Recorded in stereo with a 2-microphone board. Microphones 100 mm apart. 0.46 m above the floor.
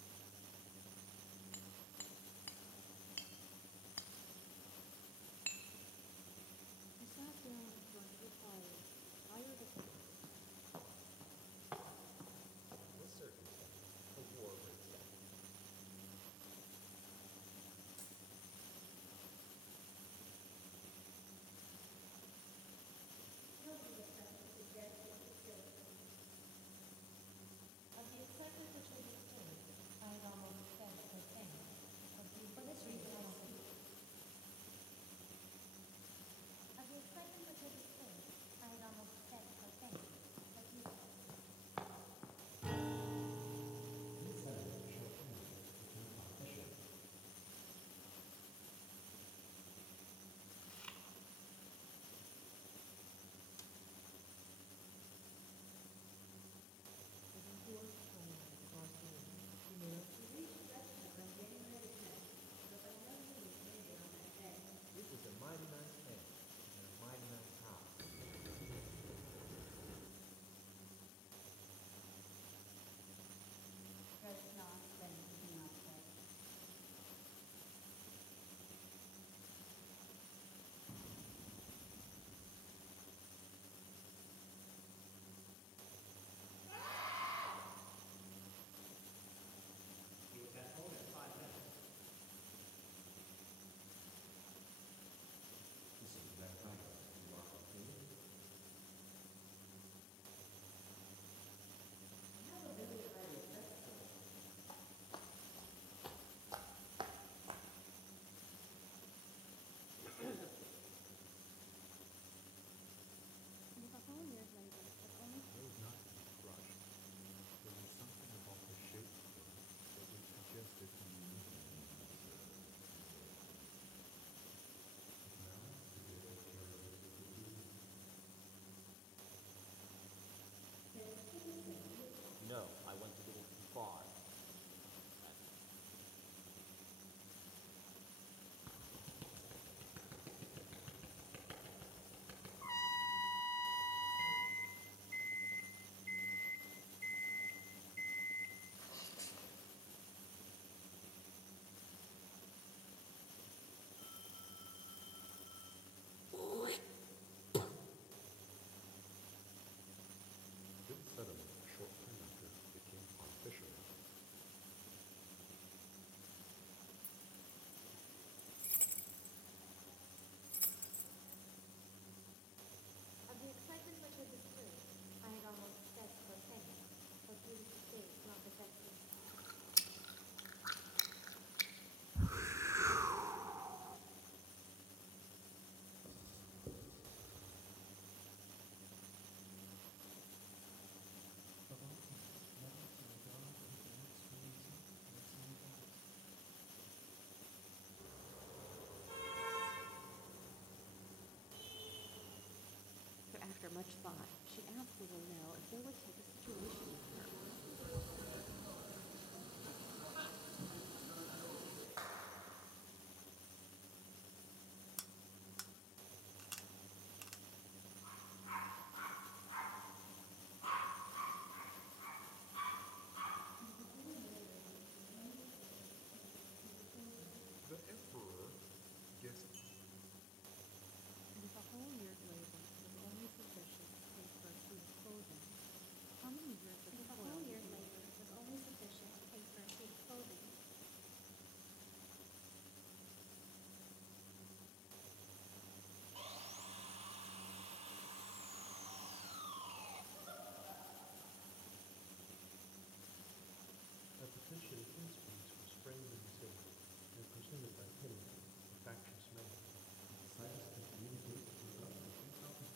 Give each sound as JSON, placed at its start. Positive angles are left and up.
{"t": 1.5, "sound": "hammering", "side_deg": 20, "distance_m": 1.3}
{"t": 7.0, "sound": "a woman speaking", "side_deg": 40, "distance_m": 1.1}
{"t": 9.8, "sound": "footsteps", "side_deg": -45, "distance_m": 3.0}
{"t": 13.0, "sound": "a man speaking", "side_deg": -40, "distance_m": 1.9}
{"t": 18.0, "sound": "a dropped coin", "side_deg": 0, "distance_m": 7.5}
{"t": 23.6, "sound": "a woman speaking", "side_deg": -5, "distance_m": 7.0}
{"t": 28.0, "sound": "a woman speaking", "side_deg": -60, "distance_m": 3.0}
{"t": 32.6, "sound": "a woman speaking", "side_deg": 5, "distance_m": 3.0}
{"t": 36.8, "sound": "a woman speaking", "side_deg": -25, "distance_m": 2.5}
{"t": 39.9, "sound": "footsteps", "side_deg": -50, "distance_m": 3.0}
{"t": 42.6, "sound": "a guitar", "side_deg": -10, "distance_m": 0.9}
{"t": 44.2, "sound": "a man speaking", "side_deg": 70, "distance_m": 3.5}
{"t": 50.6, "sound": "chewing", "side_deg": 10, "distance_m": 1.8}
{"t": 53.6, "sound": "a snare drum", "side_deg": 30, "distance_m": 0.6}
{"t": 57.3, "sound": "a woman speaking", "side_deg": -10, "distance_m": 1.3}
{"t": 60.2, "sound": "a woman speaking", "side_deg": -5, "distance_m": 6.0}
{"t": 64.9, "sound": "a man speaking", "side_deg": 30, "distance_m": 1.5}
{"t": 68.0, "sound": "a bell", "side_deg": -15, "distance_m": 1.2}
{"t": 74.2, "sound": "a woman speaking", "side_deg": 30, "distance_m": 2.5}
{"t": 80.9, "sound": "an explosion", "side_deg": 0, "distance_m": 0.6}
{"t": 86.7, "sound": "a scream", "side_deg": 35, "distance_m": 7.0}
{"t": 90.3, "sound": "a man speaking", "side_deg": 15, "distance_m": 5.5}
{"t": 96.0, "sound": "a man speaking", "side_deg": -45, "distance_m": 4.5}
{"t": 102.3, "sound": "a man speaking", "side_deg": 25, "distance_m": 6.0}
{"t": 104.7, "sound": "footsteps", "side_deg": 65, "distance_m": 1.4}
{"t": 110.0, "sound": "a cough", "side_deg": 10, "distance_m": 1.3}
{"t": 113.8, "sound": "a woman speaking", "side_deg": 30, "distance_m": 0.8}
{"t": 115.5, "sound": "a man speaking", "side_deg": 25, "distance_m": 0.9}
{"t": 121.0, "sound": "a man speaking", "side_deg": 50, "distance_m": 5.0}
{"t": 125.2, "sound": "a man speaking", "side_deg": 15, "distance_m": 5.0}
{"t": 130.9, "sound": "a woman speaking", "side_deg": 85, "distance_m": 7.5}
{"t": 132.4, "sound": "a man speaking", "side_deg": -45, "distance_m": 1.0}
{"t": 138.7, "sound": "a clap", "side_deg": -15, "distance_m": 4.0}
{"t": 142.6, "sound": "a trumpet", "side_deg": 25, "distance_m": 0.9}
{"t": 144.2, "sound": "a microwave", "side_deg": 15, "distance_m": 1.3}
{"t": 148.8, "sound": "a sneeze", "side_deg": 30, "distance_m": 2.0}
{"t": 154.0, "sound": "a phone ringing", "side_deg": 85, "distance_m": 2.0}
{"t": 156.3, "sound": "throat clearing", "side_deg": 55, "distance_m": 0.7}
{"t": 160.8, "sound": "a man speaking", "side_deg": -15, "distance_m": 1.5}
{"t": 167.0, "sound": "keys jangling", "side_deg": 15, "distance_m": 0.6}
{"t": 173.3, "sound": "a woman speaking", "side_deg": -35, "distance_m": 1.8}
{"t": 179.1, "sound": "chewing", "side_deg": 30, "distance_m": 0.9}
{"t": 182.2, "sound": "a whoosh", "side_deg": -30, "distance_m": 0.6}
{"t": 186.1, "sound": "writing", "side_deg": -20, "distance_m": 2.5}
{"t": 191.7, "sound": "a man speaking", "side_deg": -35, "distance_m": 2.0}
{"t": 198.0, "sound": "a car horn", "side_deg": 75, "distance_m": 8.5}
{"t": 203.3, "sound": "a woman speaking", "side_deg": 5, "distance_m": 0.8}
{"t": 206.4, "sound": "frying", "side_deg": -50, "distance_m": 1.3}
{"t": 212.0, "sound": "a clap", "side_deg": -35, "distance_m": 2.5}
{"t": 215.0, "sound": "cutlery clinking", "side_deg": 0, "distance_m": 0.5}
{"t": 218.0, "sound": "a dog barking", "side_deg": 65, "distance_m": 8.5}
{"t": 223.6, "sound": "a woman speaking", "side_deg": 70, "distance_m": 8.0}
{"t": 227.6, "sound": "a man speaking", "side_deg": 5, "distance_m": 1.7}
{"t": 229.5, "sound": "a clink", "side_deg": -5, "distance_m": 9.5}
{"t": 231.3, "sound": "a woman speaking", "side_deg": -20, "distance_m": 0.7}
{"t": 236.9, "sound": "a woman speaking", "side_deg": 0, "distance_m": 1.5}
{"t": 239.7, "sound": "a snare drum", "side_deg": 65, "distance_m": 4.0}
{"t": 246.2, "sound": "sawing", "side_deg": -80, "distance_m": 0.7}
{"t": 250.1, "sound": "laughter", "side_deg": -40, "distance_m": 6.0}
{"t": 254.2, "sound": "a man speaking", "side_deg": 10, "distance_m": 1.6}
{"t": 260.1, "sound": "a man speaking", "side_deg": 5, "distance_m": 6.0}